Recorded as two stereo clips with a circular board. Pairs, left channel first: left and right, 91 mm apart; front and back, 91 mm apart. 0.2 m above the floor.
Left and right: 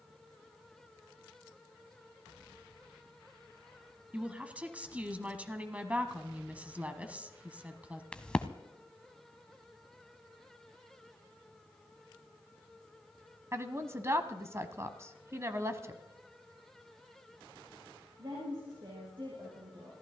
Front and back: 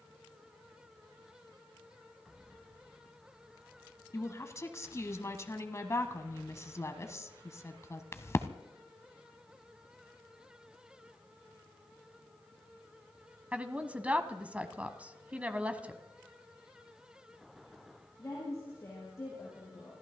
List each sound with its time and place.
4.1 s a woman speaking: 25° right, 1.3 m
8.1 s a crack: 20° left, 0.8 m
13.5 s a woman speaking: 115° right, 1.1 m
18.2 s a woman speaking: 60° right, 6 m